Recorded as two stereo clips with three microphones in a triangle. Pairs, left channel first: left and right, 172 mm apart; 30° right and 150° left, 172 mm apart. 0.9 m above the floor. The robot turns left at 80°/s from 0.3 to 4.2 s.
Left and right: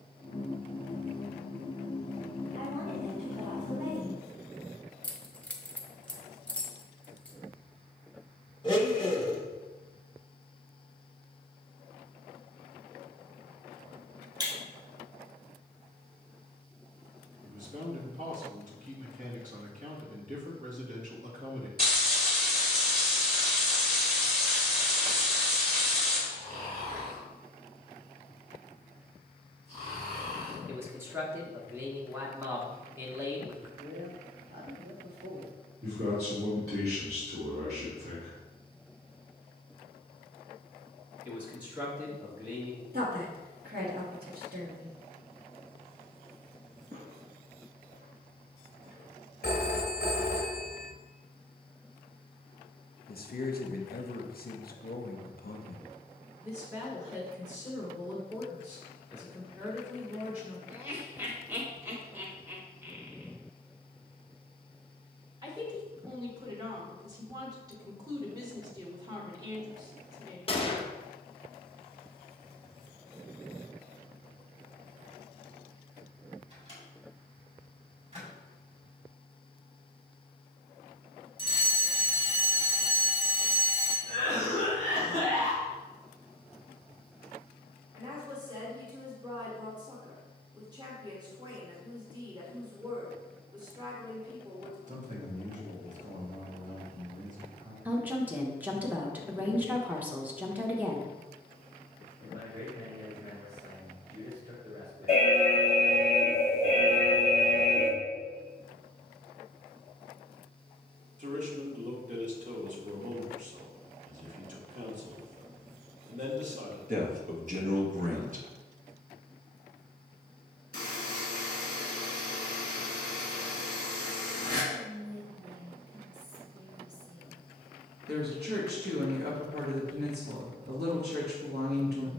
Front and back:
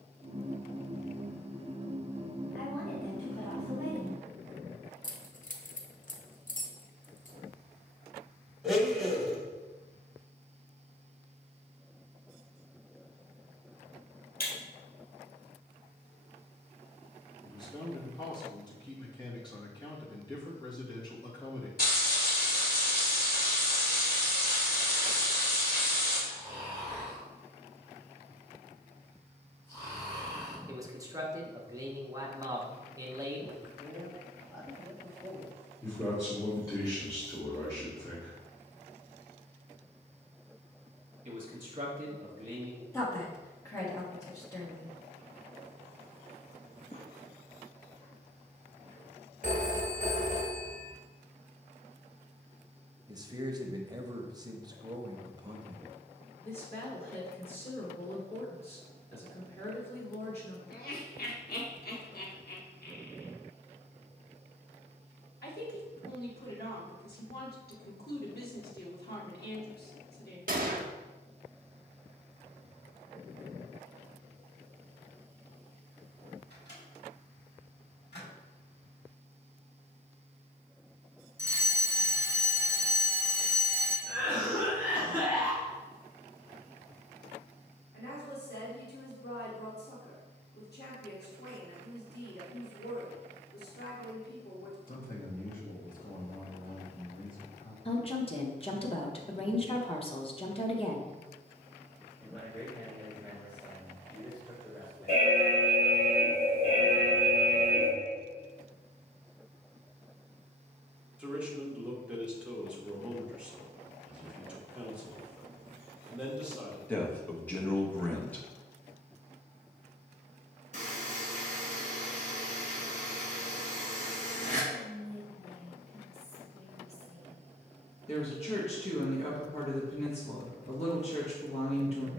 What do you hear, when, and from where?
2.5 s a woman speaking: 70° left, 2 m; by 4.2 s 65° right, 2 m
5.0 s keys jangling: 5° left, 0.6 m
8.6 s a blender: 60° left, 1.0 m
14.4 s breaking glass: 25° right, 1.7 m
17.4 s a man speaking: 90° right, 1.4 m
21.8 s frying: 60° right, 2 m
26.3 s snoring: 95° right, 2.5 m
30.7 s a man speaking: 155° right, 0.9 m
33.8 s a man speaking: 105° right, 1.5 m
35.8 s a man speaking: 100° right, 1.8 m
41.2 s a man speaking: 155° right, 1.1 m
42.9 s a woman speaking: 100° right, 1.6 m
46.9 s footsteps: 75° right, 2 m; by 49.1 s 95° right, 4.5 m
49.4 s a phone ringing: 115° left, 0.6 m
53.1 s a man speaking: 90° left, 0.6 m
56.4 s a woman speaking: 15° right, 1.1 m
60.7 s laughter: 15° right, 1.2 m
65.4 s a woman speaking: 25° right, 1.2 m
70.5 s a gunshot: 140° left, 0.5 m
76.5 s a microwave: 35° right, 1.9 m
81.4 s a fire alarm: 100° left, 1.3 m
84.1 s a cough: 130° right, 2 m
87.9 s a woman speaking: 25° right, 1.3 m
94.9 s a man speaking: 55° right, 1.6 m
97.8 s a woman speaking: 15° right, 0.8 m
102.2 s a man speaking: 105° right, 2.5 m
105.1 s an alarm: 60° right, 1.9 m
111.2 s a man speaking: 125° right, 1.2 m
116.9 s a man speaking: 110° right, 1.0 m
120.7 s a buzzer: 75° right, 2 m
124.7 s whispering: 40° right, 0.8 m
128.1 s a woman speaking: 80° right, 1.1 m